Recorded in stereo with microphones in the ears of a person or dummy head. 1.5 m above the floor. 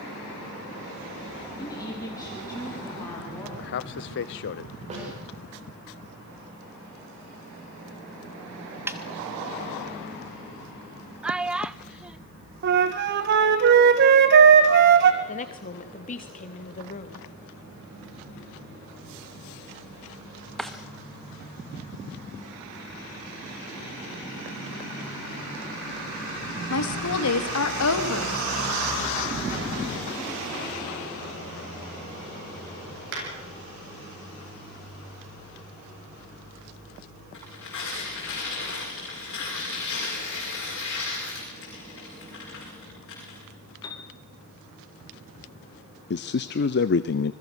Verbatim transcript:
Perhaps his face showed it. The next moment, the beast came into the room. My school days are over. His sister is everything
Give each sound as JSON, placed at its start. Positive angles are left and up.
{"t": 1.6, "sound": "a woman speaking", "side_deg": 20, "distance_m": 2.0}
{"t": 3.6, "sound": "a man speaking", "side_deg": 55, "distance_m": 0.7}
{"t": 4.9, "sound": "a snare drum", "side_deg": -25, "distance_m": 7.0}
{"t": 8.9, "sound": "a snare drum", "side_deg": -5, "distance_m": 0.9}
{"t": 11.2, "sound": "a child speaking", "side_deg": 0, "distance_m": 0.5}
{"t": 12.6, "sound": "a flute", "side_deg": -50, "distance_m": 1.5}
{"t": 15.2, "sound": "a woman speaking", "side_deg": 40, "distance_m": 1.3}
{"t": 20.6, "sound": "a drawer", "side_deg": 5, "distance_m": 1.3}
{"t": 26.7, "sound": "a woman speaking", "side_deg": 80, "distance_m": 2.0}
{"t": 33.1, "sound": "a clap", "side_deg": -75, "distance_m": 9.5}
{"t": 37.3, "sound": "tearing paper", "side_deg": 65, "distance_m": 5.5}
{"t": 43.8, "sound": "a piano", "side_deg": 20, "distance_m": 2.5}
{"t": 46.1, "sound": "a man speaking", "side_deg": 50, "distance_m": 0.6}